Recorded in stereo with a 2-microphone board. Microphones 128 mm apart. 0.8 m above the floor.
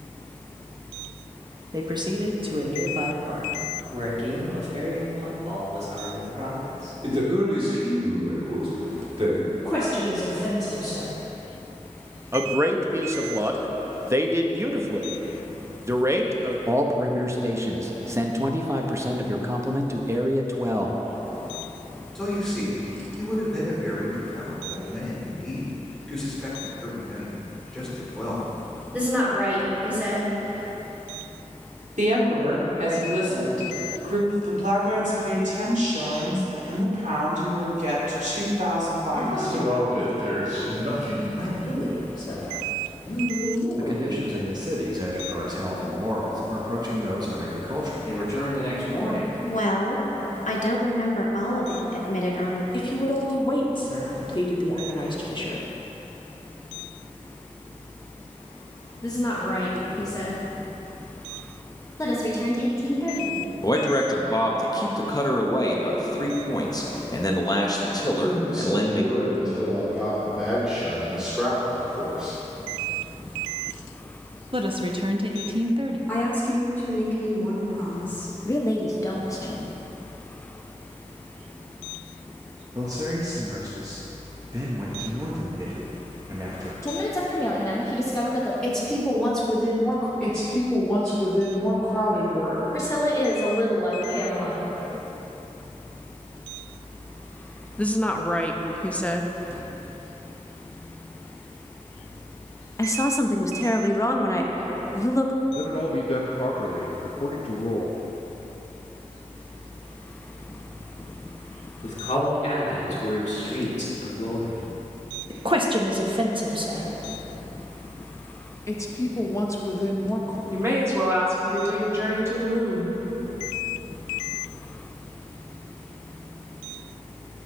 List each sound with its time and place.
1.7 s a man speaking: 30° right (ahead or behind), 0.8 m; by 6.9 s 60° right (ahead or behind), 3.5 m
7.0 s a man speaking: 45° right (ahead or behind), 2.5 m
9.5 s a woman speaking: centre (ahead or behind), 2 m
12.3 s a man speaking: 20° right (ahead or behind), 0.7 m
16.7 s a man speaking: 20° right (ahead or behind), 0.7 m
22.1 s a man speaking: 5° left (ahead or behind), 2.5 m
28.9 s a woman speaking: 10° right (ahead or behind), 2.5 m
32.0 s a woman speaking: 70° right (ahead or behind), 2 m
34.3 s a woman speaking: 75° right (ahead or behind), 2 m
39.1 s a man speaking: 75° right (ahead or behind), 2.5 m
41.3 s a man speaking: 35° left (ahead or behind), 2 m
43.8 s a man speaking: 35° right (ahead or behind), 0.9 m
48.0 s a man speaking: 25° left (ahead or behind), 2.5 m
49.4 s a woman speaking: 75° left (ahead or behind), 1.3 m
52.7 s a woman speaking: 40° left (ahead or behind), 1.2 m
59.0 s a woman speaking: 30° left (ahead or behind), 0.9 m
62.0 s a woman speaking: 25° left (ahead or behind), 1.8 m
63.6 s a man speaking: 30° left (ahead or behind), 0.9 m
68.0 s a man speaking: 5° right (ahead or behind), 3 m
74.5 s a woman speaking: 45° right (ahead or behind), 0.7 m
76.1 s a woman speaking: 15° left (ahead or behind), 2.5 m
78.5 s a woman speaking: 25° left (ahead or behind), 0.6 m
82.8 s a man speaking: 25° right (ahead or behind), 0.9 m
86.8 s a woman speaking: 25° left (ahead or behind), 0.8 m
88.6 s a woman speaking: 5° left (ahead or behind), 1.8 m
90.2 s a woman speaking: 10° left (ahead or behind), 1.9 m
92.7 s a woman speaking: 25° left (ahead or behind), 1.8 m
97.8 s a woman speaking: 10° left (ahead or behind), 0.6 m
102.8 s a woman speaking: 25° left (ahead or behind), 0.6 m
105.5 s a man speaking: 45° left (ahead or behind), 0.6 m
111.8 s a man speaking: 60° left (ahead or behind), 2.5 m
115.3 s a woman speaking: 40° right (ahead or behind), 0.9 m
118.7 s a woman speaking: 25° left (ahead or behind), 0.8 m
120.5 s a woman speaking: 20° right (ahead or behind), 1.8 m